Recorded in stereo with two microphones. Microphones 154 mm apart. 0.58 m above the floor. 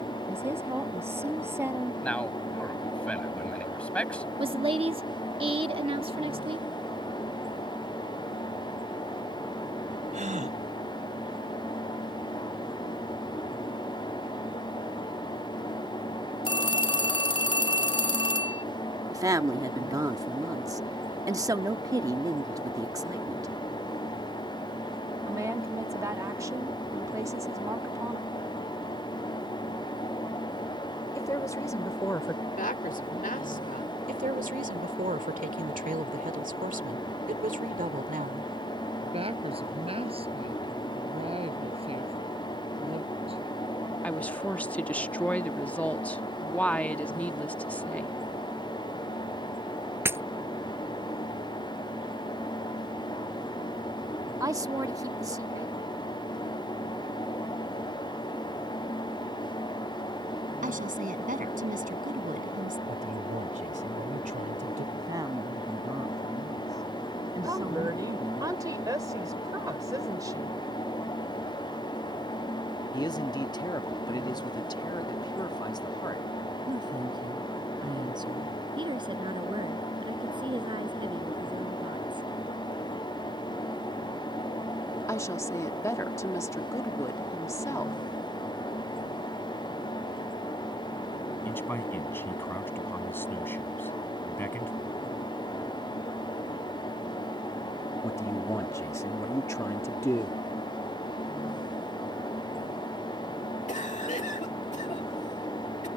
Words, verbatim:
as his heart was soon settled. Now, you're a good fellow in many respects. Was the ladies' aid announced for next week? The family had been gone for months, and so no pity mingled with the excitement. A man commits a bad action and places his mark upon it. If there was reason before for backers of mascot, if there was reason before for taking the trail of the Headless Horseman, it was redoubled now. Backers of mascot, rival fever. I was forced to destroy the results. Why, it is needless to say. I swore to keep the secret. I shall say it better to Mister Goodwood himself. What do you want, Jason? Are you trying to get family and gone from us? And oh, so Birdie, Auntie Essie's cross, isn't she? He is indeed terrible, but it is with a terror that purifies the heart. Oh, thank you, I answered. Peter said not a word, but I could see his eyes heavy with his own thoughts. I shall say it better to Mister Goodwood himself. Inch by inch, he crouched upon his snowshoes, beckoned. What do you want, Jason? What are you trying to do?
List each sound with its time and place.
0.3 s a woman speaking: 15° right (ahead or behind)
2.0 s a man speaking: 10° left (ahead or behind)
4.4 s a woman speaking: 35° right (ahead or behind)
10.1 s a gasp: 55° right (ahead or behind)
16.4 s a phone ringing: 35° left (ahead or behind)
19.1 s a woman speaking: 20° right (ahead or behind)
25.3 s a woman speaking: 20° right (ahead or behind)
31.1 s a woman speaking: 20° left (ahead or behind)
32.5 s a woman speaking: 60° left (ahead or behind)
34.1 s a woman speaking: 60° right (ahead or behind)
39.0 s a woman speaking: 35° right (ahead or behind)
44.0 s a woman speaking: 10° left (ahead or behind)
50.0 s breaking glass: 15° right (ahead or behind)
54.4 s a woman speaking: 20° right (ahead or behind)
60.6 s a woman speaking: 60° right (ahead or behind)
62.9 s a man speaking: 60° right (ahead or behind)
64.9 s a woman speaking: 25° right (ahead or behind)
67.4 s a woman speaking: 25° right (ahead or behind)
72.9 s a man speaking: 25° left (ahead or behind)
76.7 s a woman speaking: 30° right (ahead or behind)
78.8 s a woman speaking: 30° right (ahead or behind)
85.1 s a woman speaking: 20° left (ahead or behind)
91.5 s a man speaking: 15° left (ahead or behind)
98.0 s a man speaking: 20° left (ahead or behind)
103.7 s a cough: 50° left (ahead or behind)